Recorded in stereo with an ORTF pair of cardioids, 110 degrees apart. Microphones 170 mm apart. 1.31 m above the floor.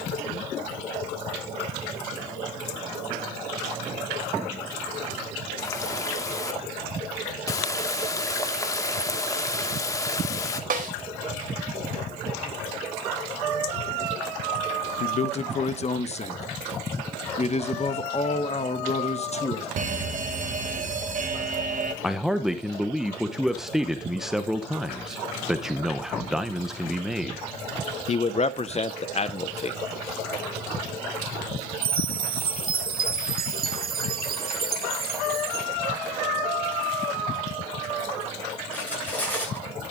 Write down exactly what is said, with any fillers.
He built it for its own sake. It is above all our brothers to it. I hardly can believe what you have stated to me several times, that you know how diamonds can be made. He would represent the Admiralty.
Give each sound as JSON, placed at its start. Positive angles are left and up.
{"t": 5.6, "sound": "a running tap", "azimuth_deg": 20, "distance_m": 1.8}
{"t": 10.7, "sound": "a snare drum", "azimuth_deg": -55, "distance_m": 3.5}
{"t": 15.0, "sound": "a man speaking", "azimuth_deg": 40, "distance_m": 1.3}
{"t": 19.8, "sound": "a fire alarm", "azimuth_deg": -55, "distance_m": 2.5}
{"t": 22.0, "sound": "a man speaking", "azimuth_deg": -5, "distance_m": 0.8}
{"t": 28.1, "sound": "a man speaking", "azimuth_deg": 40, "distance_m": 0.6}
{"t": 31.8, "sound": "a chime", "azimuth_deg": -60, "distance_m": 0.7}
{"t": 38.7, "sound": "cutlery clinking", "azimuth_deg": 10, "distance_m": 9.5}